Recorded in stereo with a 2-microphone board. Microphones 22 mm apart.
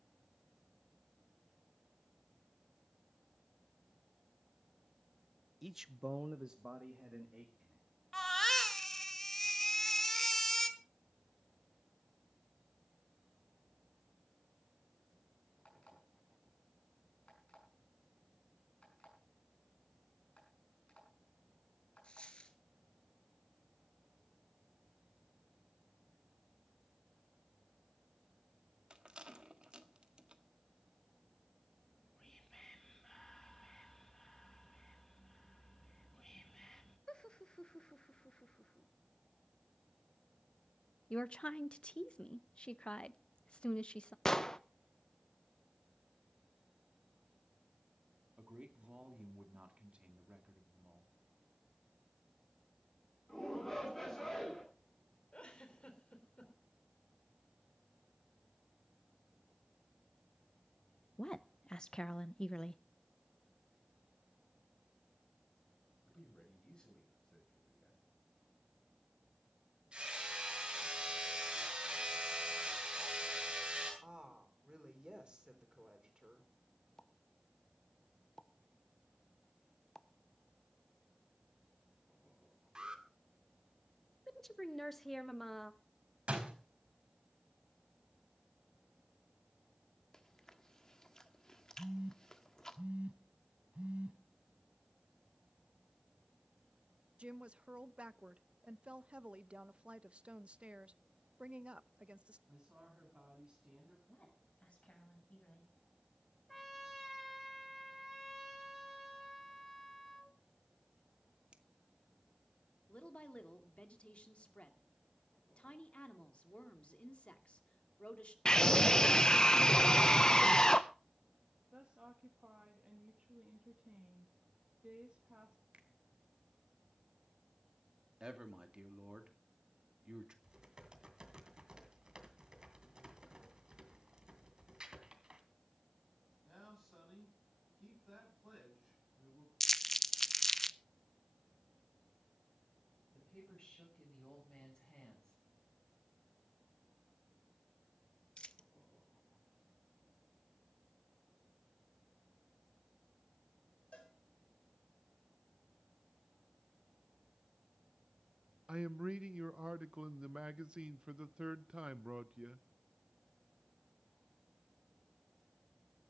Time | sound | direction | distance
5.6 | a man speaking | 10° right (ahead or behind) | 0.6 m
8.1 | a baby crying | 15° left (ahead or behind) | 1.6 m
15.7 | an alarm clock | 85° left | 6 m
22.0 | a dropped coin | 55° left (ahead or behind) | 1.7 m
28.9 | a rattle | 45° right (ahead or behind) | 1.3 m
31.8 | whispering | 25° left (ahead or behind) | 1.5 m
37.1 | laughter | 35° left (ahead or behind) | 0.9 m
41.1 | a woman speaking | 50° left (ahead or behind) | 0.7 m
44.2 | an explosion | 20° left (ahead or behind) | 0.7 m
48.4 | a man speaking | 70° right (ahead or behind) | 1.7 m
53.3 | a shout | 10° left (ahead or behind) | 10 m
55.3 | a giggle | 65° left (ahead or behind) | 3 m
61.2 | a woman speaking | 40° left (ahead or behind) | 0.6 m
66.0 | a man speaking | 35° left (ahead or behind) | 6.5 m
69.9 | hammering | 55° right (ahead or behind) | 9 m
74.0 | a woman speaking | 40° right (ahead or behind) | 4 m
77.0 | a pop | 20° left (ahead or behind) | 0.8 m
82.8 | an alarm | 50° right (ahead or behind) | 2 m
84.3 | a woman speaking | 15° left (ahead or behind) | 1.3 m
86.3 | a door slam | 75° right (ahead or behind) | 4.5 m
90.1 | chewing | 35° left (ahead or behind) | 1.3 m
91.8 | a phone buzzing | 60° right (ahead or behind) | 1.8 m
97.2 | a woman speaking | 60° right (ahead or behind) | 0.6 m
102.5 | a woman speaking | 50° right (ahead or behind) | 8.5 m
104.1 | a woman speaking | 75° left (ahead or behind) | 8 m
106.5 | a trumpet | 15° left (ahead or behind) | 6 m
111.5 | a finger snap | 60° right (ahead or behind) | 1.1 m
112.9 | a woman speaking | 80° left | 2 m
118.5 | a scream | 40° left (ahead or behind) | 0.6 m
121.7 | a woman speaking | 60° right (ahead or behind) | 1.9 m
125.7 | a finger snap | 75° right (ahead or behind) | 3 m
128.2 | a man speaking | 45° right (ahead or behind) | 2.5 m
130.4 | typing on a keyboard | 35° right (ahead or behind) | 2.5 m
136.4 | a man speaking | 5° right (ahead or behind) | 8.5 m
139.6 | crumpling | 10° left (ahead or behind) | 0.5 m
143.1 | a woman speaking | 50° left (ahead or behind) | 5.5 m
148.4 | a dropped coin | 60° left (ahead or behind) | 0.5 m
153.9 | a cowbell | 70° left (ahead or behind) | 5 m
158.7 | a man speaking | 55° right (ahead or behind) | 0.5 m